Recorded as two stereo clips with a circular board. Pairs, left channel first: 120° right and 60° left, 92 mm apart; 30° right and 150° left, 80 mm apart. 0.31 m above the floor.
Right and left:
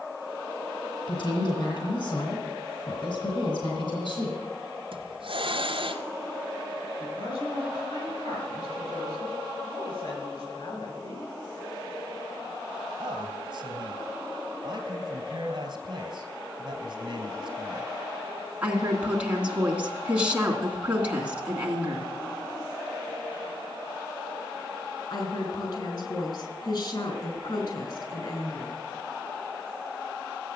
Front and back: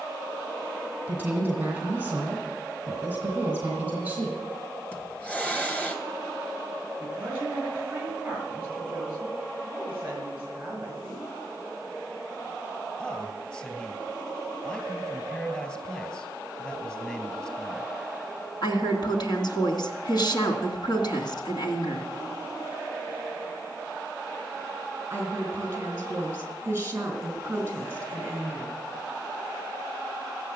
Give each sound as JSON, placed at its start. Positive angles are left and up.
{"t": 1.1, "sound": "a woman speaking", "azimuth_deg": -145, "distance_m": 3.0}
{"t": 4.9, "sound": "a hiss", "azimuth_deg": 45, "distance_m": 1.5}
{"t": 7.0, "sound": "a woman speaking", "azimuth_deg": -140, "distance_m": 6.0}
{"t": 13.0, "sound": "a man speaking", "azimuth_deg": 45, "distance_m": 2.5}
{"t": 18.6, "sound": "a woman speaking", "azimuth_deg": -15, "distance_m": 2.5}
{"t": 25.1, "sound": "a woman speaking", "azimuth_deg": -150, "distance_m": 4.5}